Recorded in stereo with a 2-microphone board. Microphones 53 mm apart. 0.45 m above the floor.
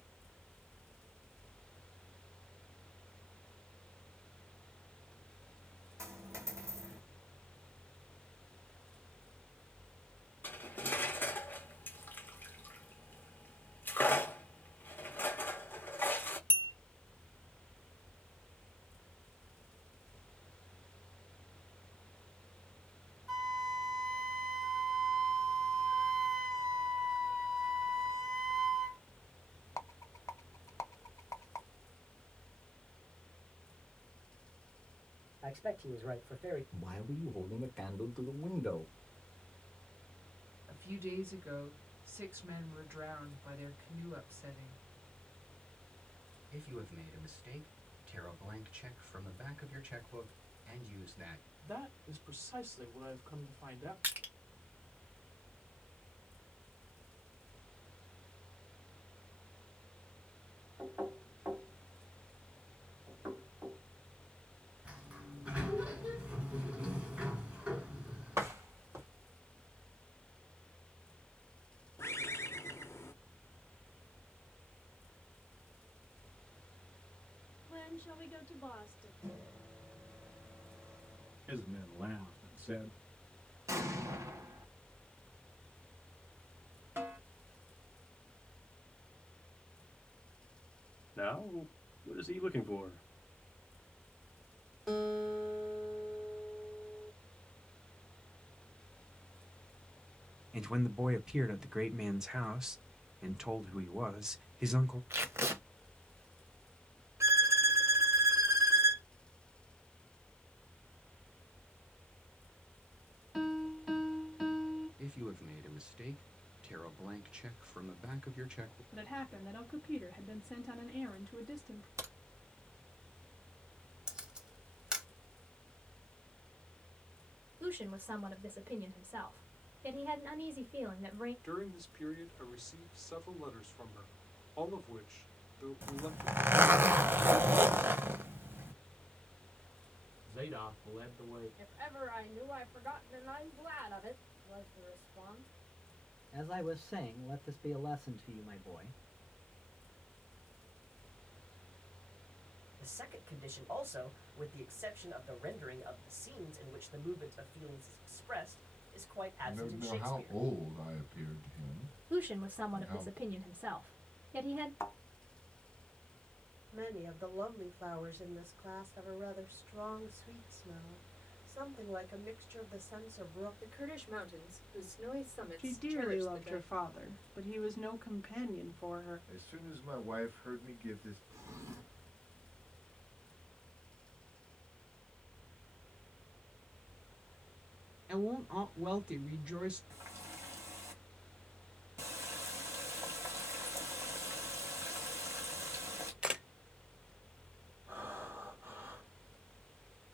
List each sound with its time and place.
6.0 s a dropped coin: 65° right (ahead or behind), 1.4 m
10.4 s cutlery clinking: 35° left (ahead or behind), 0.6 m
16.5 s a bell: 50° right (ahead or behind), 0.6 m
23.3 s a flute: centre (ahead or behind), 1.4 m
29.8 s a rattle: 80° left, 0.6 m
35.4 s a man speaking: 35° right (ahead or behind), 1.7 m
36.7 s a man speaking: 10° left (ahead or behind), 1.3 m
40.7 s a woman speaking: 50° right (ahead or behind), 1.8 m
46.5 s a man speaking: 25° right (ahead or behind), 2.0 m
51.6 s a woman speaking: 50° right (ahead or behind), 1.9 m
54.0 s crushing: 35° right (ahead or behind), 1.4 m
60.8 s knocking: 40° right (ahead or behind), 1.6 m
64.8 s a sliding door: 25° right (ahead or behind), 1.6 m
68.4 s a door slam: 60° right (ahead or behind), 1.3 m
72.0 s a bird: 60° left (ahead or behind), 0.5 m
77.7 s a woman speaking: 30° left (ahead or behind), 1.2 m
79.2 s a microwave: 65° right (ahead or behind), 1.5 m
81.5 s a man speaking: 35° right (ahead or behind), 1.8 m
83.7 s an explosion: 80° right, 1.0 m
87.0 s a snare drum: 50° right (ahead or behind), 2.0 m
91.2 s a man speaking: 25° left (ahead or behind), 0.7 m
94.9 s a guitar: centre (ahead or behind), 1.4 m
100.5 s a man speaking: 10° right (ahead or behind), 0.8 m
105.1 s tape being pulled: 55° right (ahead or behind), 0.8 m
107.2 s a violin: 60° right (ahead or behind), 1.0 m
113.3 s a piano: 5° right (ahead or behind), 1.2 m
115.0 s a man speaking: 20° right (ahead or behind), 0.7 m
118.9 s a woman speaking: 5° right (ahead or behind), 1.1 m
122.0 s a crack: 85° right, 1.1 m
124.1 s a camera shutter: 15° right (ahead or behind), 0.9 m
127.6 s a woman speaking: 40° right (ahead or behind), 1.4 m
131.4 s a man speaking: 5° left (ahead or behind), 1.4 m
135.8 s a zipper: 45° right (ahead or behind), 0.5 m
140.3 s a man speaking: 55° right (ahead or behind), 2 m
141.6 s a woman speaking: 40° right (ahead or behind), 1.6 m
146.3 s a man speaking: 5° right (ahead or behind), 0.9 m
152.8 s a man speaking: 50° right (ahead or behind), 2 m
159.4 s a man speaking: 25° right (ahead or behind), 1.9 m
162.1 s a woman speaking: 35° right (ahead or behind), 0.8 m
164.8 s a thud: 55° left (ahead or behind), 0.9 m
166.7 s a woman speaking: 50° right (ahead or behind), 2 m
173.6 s a woman speaking: 30° right (ahead or behind), 1.8 m
175.6 s a woman speaking: 10° left (ahead or behind), 0.7 m
179.3 s a man speaking: 40° right (ahead or behind), 1.7 m
181.3 s a drawer: 75° right (ahead or behind), 1.4 m
188.1 s a woman speaking: 20° right (ahead or behind), 1.1 m
189.9 s a running tap: 65° right (ahead or behind), 1.5 m
196.2 s a camera shutter: 20° right (ahead or behind), 0.5 m
197.9 s breathing: 45° right (ahead or behind), 1.6 m